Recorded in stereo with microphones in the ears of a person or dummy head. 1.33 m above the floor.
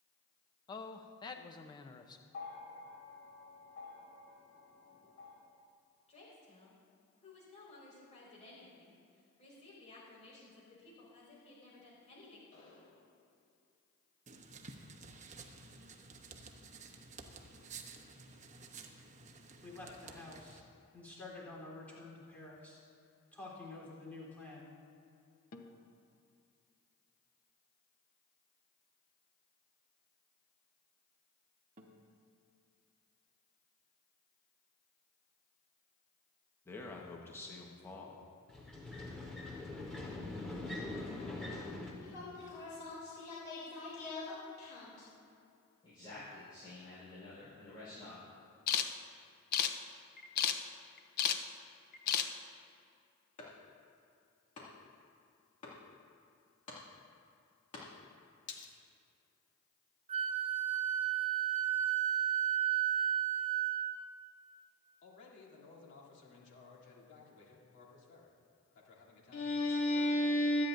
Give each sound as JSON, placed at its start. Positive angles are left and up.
{"t": 0.7, "sound": "a man speaking", "side_deg": 20, "distance_m": 0.7}
{"t": 2.3, "sound": "a bell", "side_deg": 60, "distance_m": 4.5}
{"t": 6.1, "sound": "a woman speaking", "side_deg": 35, "distance_m": 4.5}
{"t": 12.5, "sound": "an explosion", "side_deg": 40, "distance_m": 4.5}
{"t": 14.3, "sound": "writing", "side_deg": -35, "distance_m": 0.7}
{"t": 19.6, "sound": "a man speaking", "side_deg": 10, "distance_m": 3.5}
{"t": 25.5, "sound": "a guitar", "side_deg": 45, "distance_m": 1.0}
{"t": 31.8, "sound": "a guitar", "side_deg": -25, "distance_m": 0.9}
{"t": 36.6, "sound": "a man speaking", "side_deg": 15, "distance_m": 1.2}
{"t": 38.5, "sound": "a sliding door", "side_deg": 0, "distance_m": 1.1}
{"t": 42.0, "sound": "a woman speaking", "side_deg": 50, "distance_m": 3.0}
{"t": 45.8, "sound": "a man speaking", "side_deg": 25, "distance_m": 4.5}
{"t": 48.7, "sound": "a camera shutter", "side_deg": 50, "distance_m": 0.7}
{"t": 53.4, "sound": "chopping", "side_deg": 35, "distance_m": 2.0}
{"t": 58.5, "sound": "a splash", "side_deg": 70, "distance_m": 1.3}
{"t": 60.1, "sound": "a flute", "side_deg": -35, "distance_m": 0.6}
{"t": 65.0, "sound": "a man speaking", "side_deg": 65, "distance_m": 3.0}
{"t": 69.3, "sound": "a violin", "side_deg": 85, "distance_m": 2.5}